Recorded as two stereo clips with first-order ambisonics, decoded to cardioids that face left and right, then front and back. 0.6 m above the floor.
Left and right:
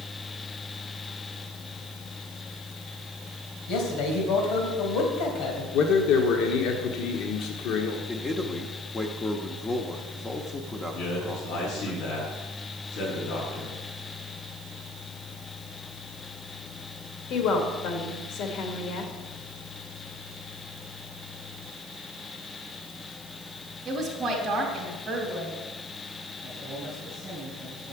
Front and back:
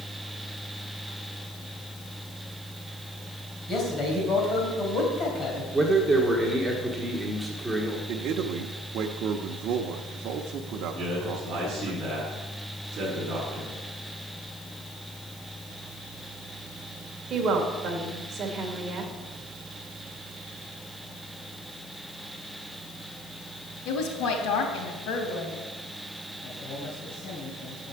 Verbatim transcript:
Yesterday he bought a, a woodpecker. Whether there were any equity in securing in Italy, White Grover's Zola is also put up. Yes, I see that, said the doctor. He won't, Bunny, said Henriette. It was quite dark in the fir glade.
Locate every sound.
3.7 s a man speaking: 65° left, 3 m
5.7 s a man speaking: 100° left, 1.4 m
8.1 s a man speaking: 160° left, 0.9 m
10.9 s a man speaking: 110° left, 5.5 m
17.3 s a woman speaking: 115° left, 2.5 m
23.9 s a woman speaking: 5° right, 3.5 m
26.4 s a man speaking: 20° left, 4.5 m